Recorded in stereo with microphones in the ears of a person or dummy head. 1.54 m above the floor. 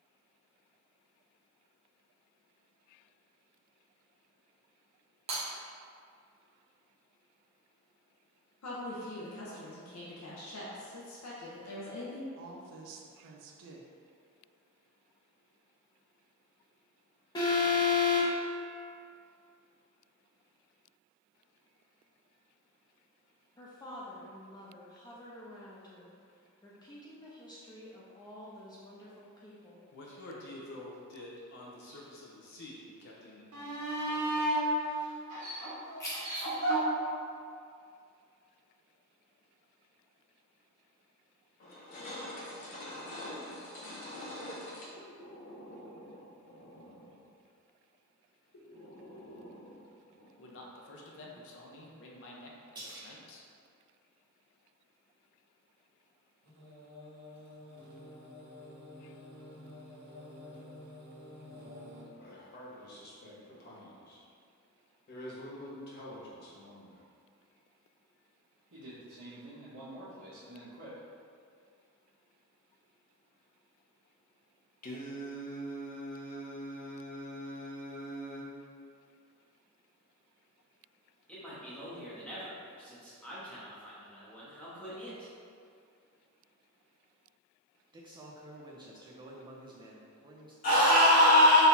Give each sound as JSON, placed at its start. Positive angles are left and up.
{"t": 5.3, "sound": "breaking glass", "side_deg": -35, "distance_m": 1.0}
{"t": 8.6, "sound": "a woman speaking", "side_deg": 80, "distance_m": 0.9}
{"t": 12.4, "sound": "a woman speaking", "side_deg": -75, "distance_m": 0.6}
{"t": 17.4, "sound": "an alarm", "side_deg": 25, "distance_m": 1.2}
{"t": 23.6, "sound": "a woman speaking", "side_deg": 20, "distance_m": 0.9}
{"t": 29.9, "sound": "a man speaking", "side_deg": 60, "distance_m": 0.8}
{"t": 33.5, "sound": "a shout", "side_deg": -80, "distance_m": 1.7}
{"t": 36.0, "sound": "keys jangling", "side_deg": 15, "distance_m": 0.7}
{"t": 41.6, "sound": "crushing", "side_deg": 45, "distance_m": 0.8}
{"t": 45.0, "sound": "breathing", "side_deg": 85, "distance_m": 1.0}
{"t": 50.4, "sound": "a man speaking", "side_deg": 70, "distance_m": 0.9}
{"t": 52.8, "sound": "a splash", "side_deg": -25, "distance_m": 0.6}
{"t": 56.4, "sound": "singing", "side_deg": -55, "distance_m": 1.5}
{"t": 62.1, "sound": "a man speaking", "side_deg": 55, "distance_m": 1.4}
{"t": 68.7, "sound": "a man speaking", "side_deg": -70, "distance_m": 1.6}
{"t": 74.8, "sound": "singing", "side_deg": 45, "distance_m": 0.8}
{"t": 81.3, "sound": "a man speaking", "side_deg": 5, "distance_m": 1.3}
{"t": 87.9, "sound": "a man speaking", "side_deg": -25, "distance_m": 0.6}
{"t": 90.6, "sound": "a scream", "side_deg": 45, "distance_m": 1.9}